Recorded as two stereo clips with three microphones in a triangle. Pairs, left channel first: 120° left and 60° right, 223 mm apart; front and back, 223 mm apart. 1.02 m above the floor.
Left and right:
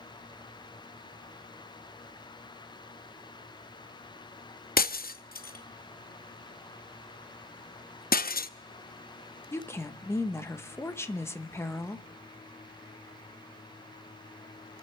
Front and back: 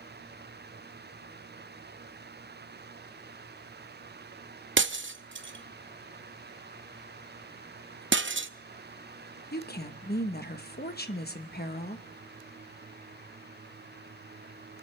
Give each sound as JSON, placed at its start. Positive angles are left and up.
{"t": 4.8, "sound": "breaking glass", "azimuth_deg": 160, "distance_m": 0.6}
{"t": 9.5, "sound": "a woman speaking", "azimuth_deg": 40, "distance_m": 1.0}